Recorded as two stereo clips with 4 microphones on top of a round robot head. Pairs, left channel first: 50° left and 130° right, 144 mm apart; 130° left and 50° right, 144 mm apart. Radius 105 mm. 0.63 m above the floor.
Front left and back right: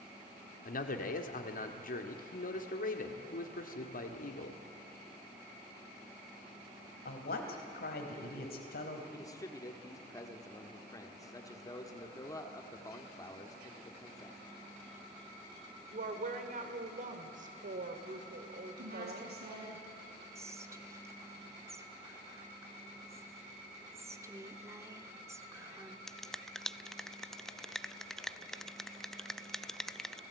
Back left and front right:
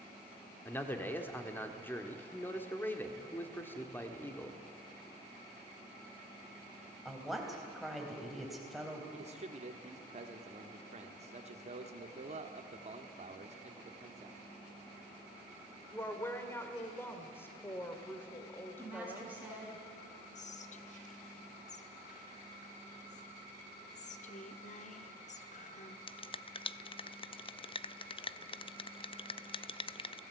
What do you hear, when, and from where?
0.7 s a man speaking: 55° left, 1.9 m
7.0 s a woman speaking: 40° left, 3.5 m
9.1 s a man speaking: 15° right, 1.6 m
15.9 s a woman speaking: 155° right, 2.5 m
18.8 s a woman speaking: 130° right, 6.5 m
20.4 s whispering: 160° left, 1.5 m
26.1 s a finger snap: 135° left, 0.6 m